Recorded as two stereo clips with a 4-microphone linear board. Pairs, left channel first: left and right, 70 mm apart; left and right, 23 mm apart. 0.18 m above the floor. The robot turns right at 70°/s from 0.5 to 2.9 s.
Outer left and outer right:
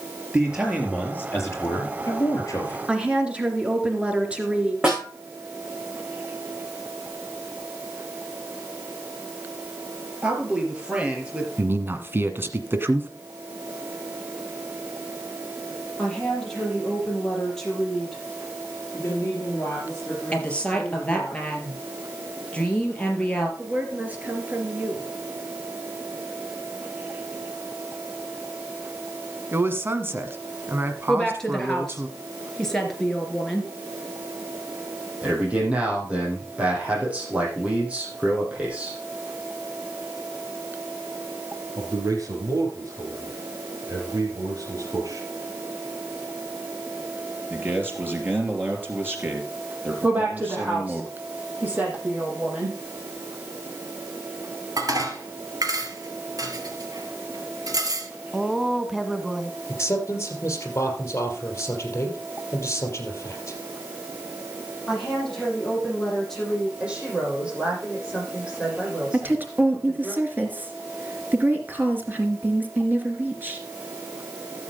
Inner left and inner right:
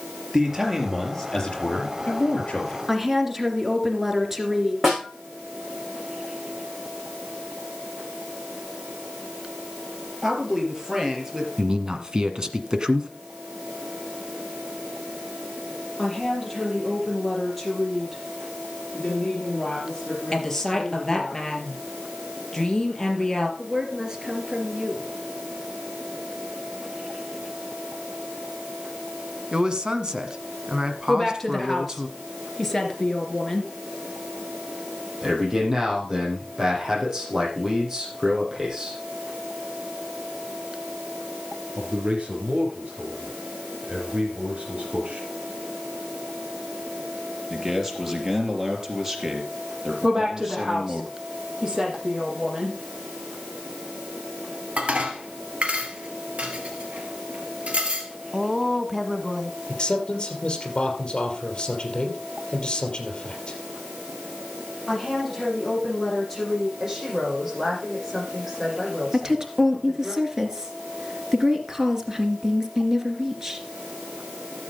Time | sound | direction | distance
0.3 | a man speaking | 15° right | 4 m
2.9 | a woman speaking | 20° right (ahead or behind) | 2.5 m
4.8 | a snare drum | 10° right (ahead or behind) | 6.5 m
10.2 | a woman speaking | 20° right (ahead or behind) | 4 m
11.6 | a man speaking | 35° right (ahead or behind) | 1.4 m
16.0 | a woman speaking | 10° left (ahead or behind) | 5.5 m
18.9 | a woman speaking | 30° left (ahead or behind) | 3.5 m
20.3 | a woman speaking | 20° left (ahead or behind) | 3.5 m
23.6 | a woman speaking | 25° right (ahead or behind) | 3 m
29.5 | a man speaking | 35° right (ahead or behind) | 1.4 m
31.1 | a woman speaking | 5° left (ahead or behind) | 2.5 m
35.2 | a man speaking | 20° right (ahead or behind) | 6 m
41.8 | a man speaking | 60° right (ahead or behind) | 4.5 m
47.5 | a man speaking | 30° right (ahead or behind) | 3 m
50.0 | a woman speaking | 25° right (ahead or behind) | 6 m
54.8 | dishes clattering | 70° right (ahead or behind) | 2 m
58.3 | a woman speaking | 5° right (ahead or behind) | 1.4 m
59.7 | a man speaking | 40° left (ahead or behind) | 4 m
64.9 | a woman speaking | 5° left (ahead or behind) | 7.5 m
66.8 | a woman speaking | 15° right (ahead or behind) | 7.5 m
69.1 | a woman speaking | 30° right (ahead or behind) | 2.5 m